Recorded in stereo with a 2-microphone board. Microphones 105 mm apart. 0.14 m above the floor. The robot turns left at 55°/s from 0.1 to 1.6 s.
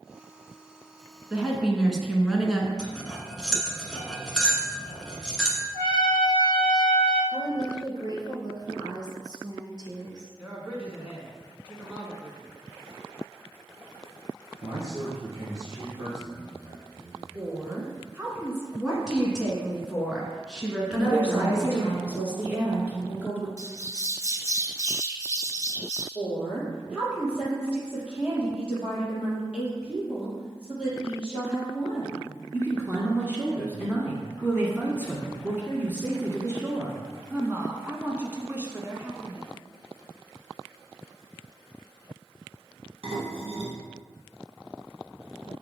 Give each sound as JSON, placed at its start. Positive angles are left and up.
{"t": 1.3, "sound": "a woman speaking", "side_deg": -15, "distance_m": 1.3}
{"t": 2.8, "sound": "cutlery clinking", "side_deg": 5, "distance_m": 1.1}
{"t": 5.7, "sound": "a trumpet", "side_deg": -50, "distance_m": 2.0}
{"t": 7.3, "sound": "a woman speaking", "side_deg": -40, "distance_m": 2.5}
{"t": 10.4, "sound": "a man speaking", "side_deg": -15, "distance_m": 1.7}
{"t": 14.6, "sound": "a man speaking", "side_deg": -35, "distance_m": 2.0}
{"t": 17.3, "sound": "a woman speaking", "side_deg": -20, "distance_m": 1.5}
{"t": 18.8, "sound": "a woman speaking", "side_deg": -5, "distance_m": 1.5}
{"t": 20.9, "sound": "a woman speaking", "side_deg": -15, "distance_m": 2.5}
{"t": 23.6, "sound": "a bird", "side_deg": -30, "distance_m": 0.7}
{"t": 26.1, "sound": "a woman speaking", "side_deg": -10, "distance_m": 3.0}
{"t": 32.5, "sound": "a man speaking", "side_deg": -15, "distance_m": 1.4}
{"t": 37.3, "sound": "a woman speaking", "side_deg": -20, "distance_m": 1.2}
{"t": 43.0, "sound": "dishes clattering", "side_deg": -70, "distance_m": 2.5}